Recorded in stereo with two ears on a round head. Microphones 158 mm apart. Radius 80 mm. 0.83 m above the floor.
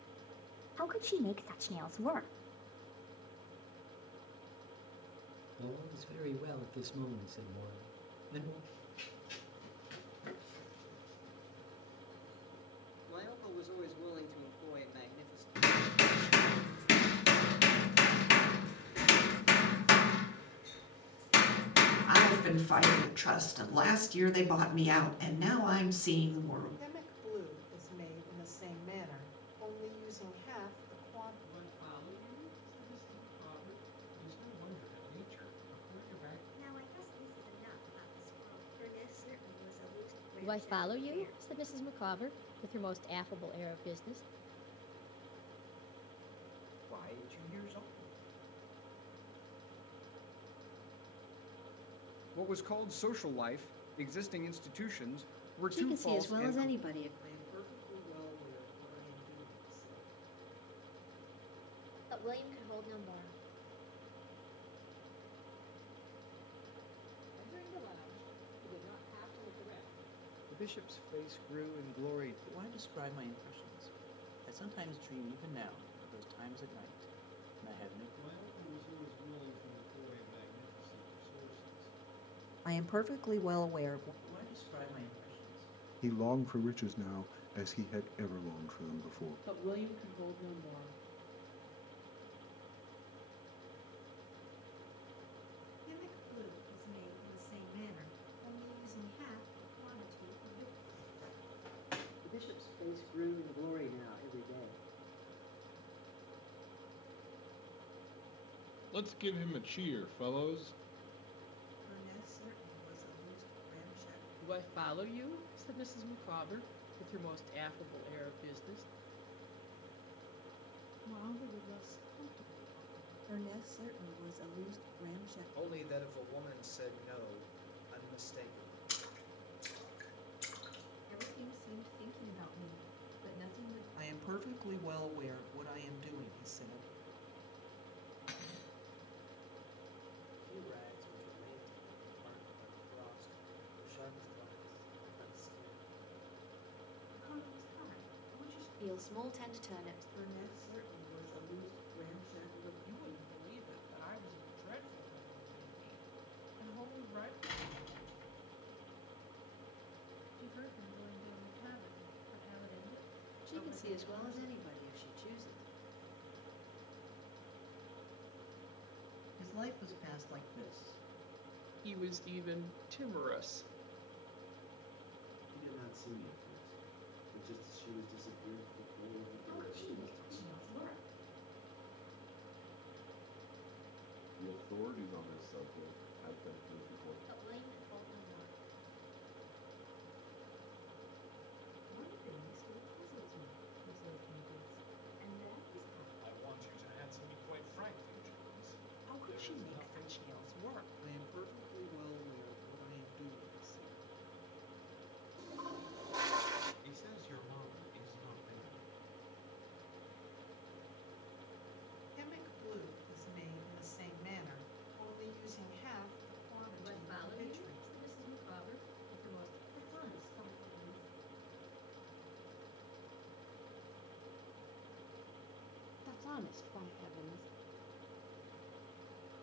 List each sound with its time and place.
0.8 s a woman speaking: 15° left (ahead or behind), 0.8 m
5.6 s a man speaking: 60° right (ahead or behind), 1.2 m
8.7 s running footsteps: 85° left, 9.5 m; by 12.6 s 70° left (ahead or behind), 10 m
13.1 s a man speaking: 75° left (ahead or behind), 3 m
15.6 s hammering: 70° left (ahead or behind), 1.1 m
22.1 s a woman speaking: 75° left (ahead or behind), 7.5 m
26.8 s a woman speaking: 15° left (ahead or behind), 3 m
31.4 s a woman speaking: 80° left, 7.5 m
34.1 s a man speaking: 80° left, 7.5 m
36.6 s a woman speaking: 65° left (ahead or behind), 4.5 m
38.8 s a woman speaking: 55° left (ahead or behind), 3 m
40.4 s a woman speaking: 25° left (ahead or behind), 0.6 m
46.9 s a man speaking: 35° left (ahead or behind), 3.5 m
52.4 s a man speaking: 55° left (ahead or behind), 1.1 m
55.7 s a woman speaking: 70° left (ahead or behind), 2 m
57.2 s a woman speaking: 75° left (ahead or behind), 3 m
62.1 s a woman speaking: 50° left (ahead or behind), 2.5 m
67.4 s a woman speaking: 25° left (ahead or behind), 2.5 m
70.5 s a man speaking: 50° left (ahead or behind), 0.9 m
72.5 s a man speaking: 25° right (ahead or behind), 1.1 m
78.2 s a man speaking: 65° left (ahead or behind), 7 m
82.7 s a woman speaking: 20° left (ahead or behind), 0.7 m
84.2 s a man speaking: 80° left, 3.5 m
86.0 s a man speaking: 15° left (ahead or behind), 0.6 m
89.5 s a woman speaking: 60° left (ahead or behind), 1.7 m
95.9 s a woman speaking: 70° left (ahead or behind), 8.5 m
100.7 s footsteps: 20° left (ahead or behind), 3 m; by 102.1 s 5° left (ahead or behind), 3 m
102.2 s a man speaking: 70° left (ahead or behind), 2 m
108.9 s a man speaking: 30° left (ahead or behind), 0.9 m
111.9 s a woman speaking: 70° left (ahead or behind), 4 m
114.4 s a woman speaking: 55° left (ahead or behind), 1.3 m
121.0 s a woman speaking: 30° left (ahead or behind), 1.3 m
123.3 s a woman speaking: 25° right (ahead or behind), 0.9 m
125.5 s a man speaking: 75° left (ahead or behind), 2.5 m
128.9 s a splash: 90° left, 6.5 m
131.1 s a woman speaking: 85° left, 6.5 m
134.0 s a woman speaking: 45° right (ahead or behind), 1.2 m
138.3 s cutlery clinking: 65° left (ahead or behind), 4 m
140.4 s a man speaking: 30° left (ahead or behind), 4 m
147.2 s a woman speaking: 75° left (ahead or behind), 6.5 m
148.8 s a woman speaking: 5° left (ahead or behind), 1.9 m
150.2 s a woman speaking: 75° left (ahead or behind), 2.5 m
152.8 s a woman speaking: 45° left (ahead or behind), 4 m
157.4 s a door slam: 85° left, 8.5 m
160.4 s a woman speaking: 70° left (ahead or behind), 5.5 m
163.5 s a woman speaking: 75° left (ahead or behind), 2.5 m
169.4 s a man speaking: 65° left (ahead or behind), 4 m
171.8 s a woman speaking: 65° right (ahead or behind), 0.9 m
175.5 s a man speaking: 85° left, 7.5 m
179.5 s a woman speaking: 65° left (ahead or behind), 5 m
184.4 s a man speaking: 45° left (ahead or behind), 1.4 m
187.3 s a woman speaking: 75° left (ahead or behind), 5 m
191.9 s a woman speaking: 75° left (ahead or behind), 9.5 m
196.2 s a man speaking: 65° left (ahead or behind), 4 m
199.1 s a woman speaking: 60° left (ahead or behind), 2 m
201.0 s a woman speaking: 50° left (ahead or behind), 2.5 m
205.4 s a toilet flushing: 20° right (ahead or behind), 0.8 m
206.8 s a man speaking: 80° left, 5.5 m
212.2 s a woman speaking: 65° left (ahead or behind), 3 m
216.8 s a woman speaking: 85° left, 9.5 m
219.7 s a woman speaking: 75° left (ahead or behind), 5.5 m
226.1 s a woman speaking: 25° left (ahead or behind), 1.1 m